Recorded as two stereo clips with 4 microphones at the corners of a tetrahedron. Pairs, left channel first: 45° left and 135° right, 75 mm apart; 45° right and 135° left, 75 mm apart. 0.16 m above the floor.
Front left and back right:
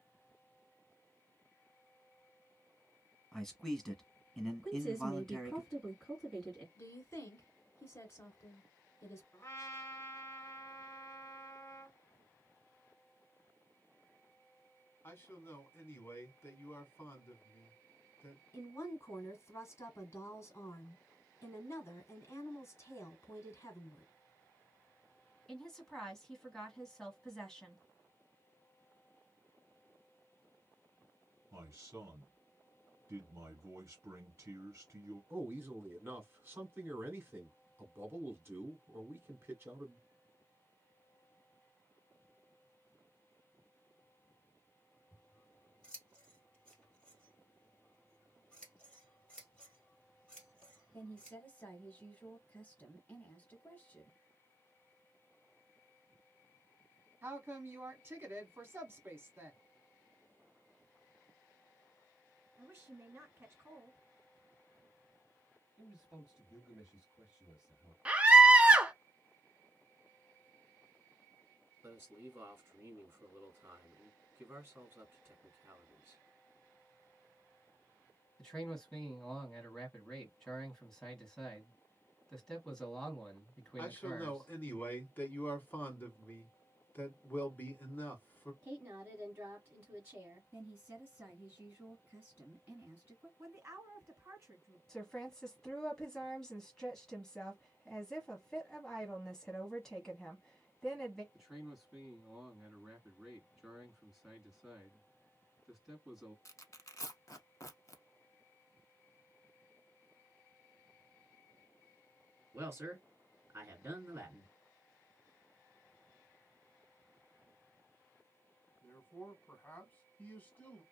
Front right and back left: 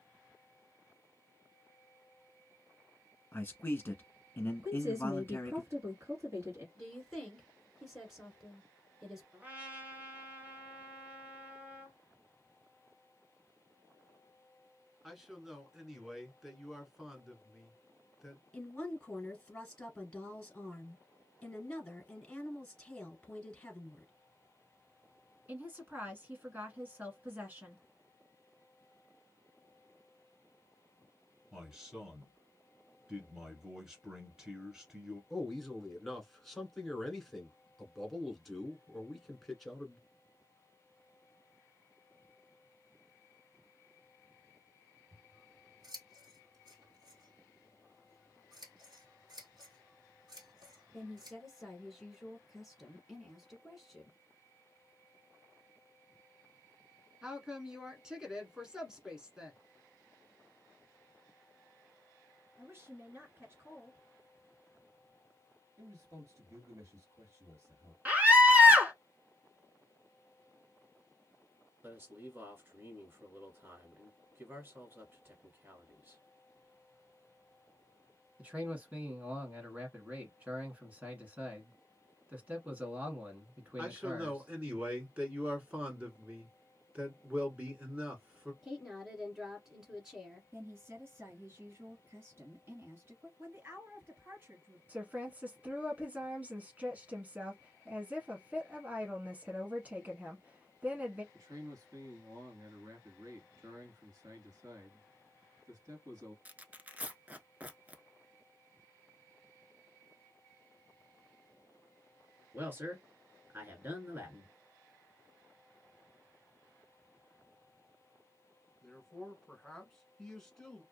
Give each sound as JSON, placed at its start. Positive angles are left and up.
{"t": 3.3, "sound": "a man speaking", "azimuth_deg": -35, "distance_m": 1.1}
{"t": 4.6, "sound": "a woman speaking", "azimuth_deg": 130, "distance_m": 1.8}
{"t": 6.8, "sound": "a woman speaking", "azimuth_deg": 50, "distance_m": 1.3}
{"t": 9.3, "sound": "a trumpet", "azimuth_deg": 80, "distance_m": 1.7}
{"t": 15.0, "sound": "a man speaking", "azimuth_deg": 55, "distance_m": 1.2}
{"t": 18.5, "sound": "a woman speaking", "azimuth_deg": 30, "distance_m": 1.4}
{"t": 25.5, "sound": "a woman speaking", "azimuth_deg": 120, "distance_m": 1.3}
{"t": 31.5, "sound": "a man speaking", "azimuth_deg": -150, "distance_m": 1.4}
{"t": 35.3, "sound": "a man speaking", "azimuth_deg": -130, "distance_m": 1.3}
{"t": 45.1, "sound": "scissors", "azimuth_deg": 120, "distance_m": 1.6}
{"t": 50.9, "sound": "a woman speaking", "azimuth_deg": 50, "distance_m": 1.0}
{"t": 57.2, "sound": "a woman speaking", "azimuth_deg": -155, "distance_m": 1.2}
{"t": 62.6, "sound": "a woman speaking", "azimuth_deg": 180, "distance_m": 2.5}
{"t": 65.8, "sound": "a man speaking", "azimuth_deg": 155, "distance_m": 2.0}
{"t": 68.0, "sound": "a scream", "azimuth_deg": 170, "distance_m": 1.2}
{"t": 71.8, "sound": "a man speaking", "azimuth_deg": 180, "distance_m": 1.7}
{"t": 78.4, "sound": "a man speaking", "azimuth_deg": 120, "distance_m": 1.3}
{"t": 83.8, "sound": "a man speaking", "azimuth_deg": 85, "distance_m": 1.3}
{"t": 88.6, "sound": "a woman speaking", "azimuth_deg": -160, "distance_m": 1.2}
{"t": 90.5, "sound": "a woman speaking", "azimuth_deg": 170, "distance_m": 2.0}
{"t": 93.4, "sound": "a woman speaking", "azimuth_deg": 175, "distance_m": 2.0}
{"t": 94.9, "sound": "a woman speaking", "azimuth_deg": 115, "distance_m": 1.1}
{"t": 101.3, "sound": "a man speaking", "azimuth_deg": 140, "distance_m": 1.9}
{"t": 106.5, "sound": "tearing paper", "azimuth_deg": 75, "distance_m": 0.5}
{"t": 112.5, "sound": "a man speaking", "azimuth_deg": -175, "distance_m": 2.0}
{"t": 118.8, "sound": "a man speaking", "azimuth_deg": 35, "distance_m": 1.1}